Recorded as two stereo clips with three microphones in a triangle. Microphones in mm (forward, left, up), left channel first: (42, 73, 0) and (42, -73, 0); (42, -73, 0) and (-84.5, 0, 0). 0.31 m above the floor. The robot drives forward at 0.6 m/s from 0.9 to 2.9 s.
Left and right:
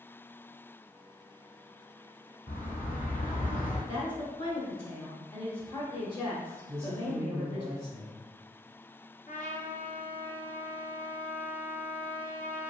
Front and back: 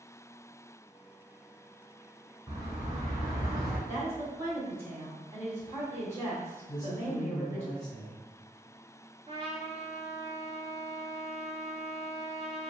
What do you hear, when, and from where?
2.5 s a bird: 85° left, 1.7 m; by 3.8 s 95° left, 1.7 m
3.9 s a woman speaking: 100° left, 1.0 m
6.7 s a man speaking: 65° left, 1.1 m
9.3 s a trumpet: 105° left, 0.8 m